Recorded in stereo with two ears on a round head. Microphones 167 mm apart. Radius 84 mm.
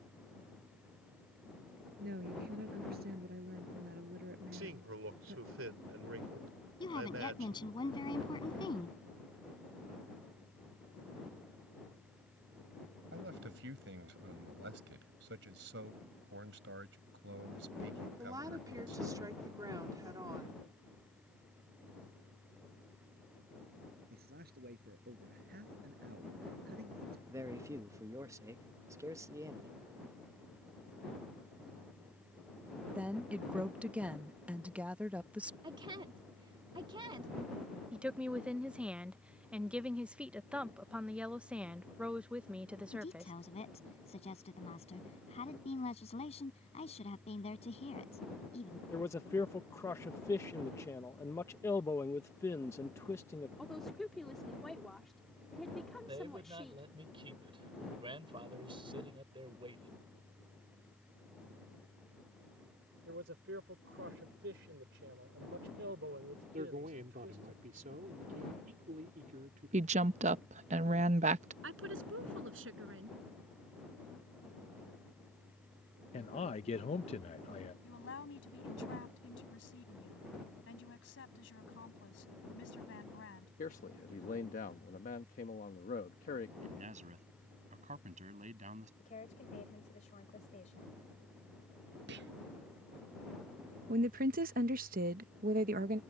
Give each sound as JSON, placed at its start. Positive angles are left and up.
{"t": 2.0, "sound": "a woman speaking", "side_deg": -55}
{"t": 4.5, "sound": "a man speaking", "side_deg": -80}
{"t": 6.8, "sound": "a woman speaking", "side_deg": 25}
{"t": 13.1, "sound": "a man speaking", "side_deg": -65}
{"t": 18.2, "sound": "a woman speaking", "side_deg": -20}
{"t": 24.1, "sound": "a man speaking", "side_deg": -55}
{"t": 27.3, "sound": "a man speaking", "side_deg": -15}
{"t": 33.0, "sound": "a woman speaking", "side_deg": -10}
{"t": 35.6, "sound": "a woman speaking", "side_deg": -25}
{"t": 37.9, "sound": "a woman speaking", "side_deg": -5}
{"t": 42.9, "sound": "a woman speaking", "side_deg": 35}
{"t": 48.9, "sound": "a man speaking", "side_deg": 15}
{"t": 53.6, "sound": "a woman speaking", "side_deg": 0}
{"t": 56.1, "sound": "a man speaking", "side_deg": -30}
{"t": 63.0, "sound": "a man speaking", "side_deg": -65}
{"t": 66.5, "sound": "a man speaking", "side_deg": -45}
{"t": 69.7, "sound": "a woman speaking", "side_deg": -40}
{"t": 71.6, "sound": "a woman speaking", "side_deg": -75}
{"t": 76.1, "sound": "a man speaking", "side_deg": 35}
{"t": 77.8, "sound": "a woman speaking", "side_deg": 80}
{"t": 83.6, "sound": "a man speaking", "side_deg": 45}
{"t": 86.6, "sound": "a man speaking", "side_deg": -40}
{"t": 89.0, "sound": "a woman speaking", "side_deg": 40}
{"t": 92.1, "sound": "a clunk", "side_deg": -65}
{"t": 93.9, "sound": "a woman speaking", "side_deg": -50}